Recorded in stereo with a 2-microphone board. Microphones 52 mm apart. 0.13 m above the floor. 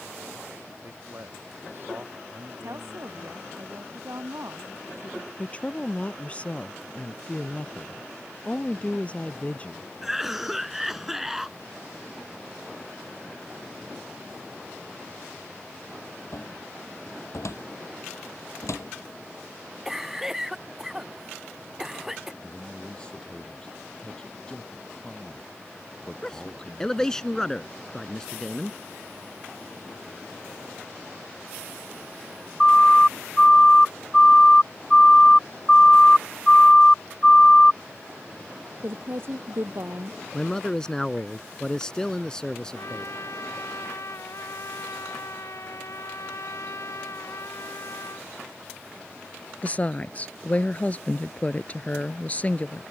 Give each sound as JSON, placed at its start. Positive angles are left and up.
{"t": 0.8, "sound": "a man speaking", "side_deg": -50}
{"t": 2.6, "sound": "a woman speaking", "side_deg": -65}
{"t": 5.4, "sound": "a woman speaking", "side_deg": 25}
{"t": 10.0, "sound": "a cough", "side_deg": -5}
{"t": 16.3, "sound": "a cupboard door", "side_deg": 70}
{"t": 19.9, "sound": "a cough", "side_deg": -10}
{"t": 22.4, "sound": "a man speaking", "side_deg": 15}
{"t": 26.2, "sound": "a man speaking", "side_deg": 10}
{"t": 32.6, "sound": "a siren", "side_deg": 10}
{"t": 38.8, "sound": "a woman speaking", "side_deg": -50}
{"t": 40.3, "sound": "a man speaking", "side_deg": 15}
{"t": 42.8, "sound": "a trumpet", "side_deg": 75}
{"t": 49.6, "sound": "a woman speaking", "side_deg": 30}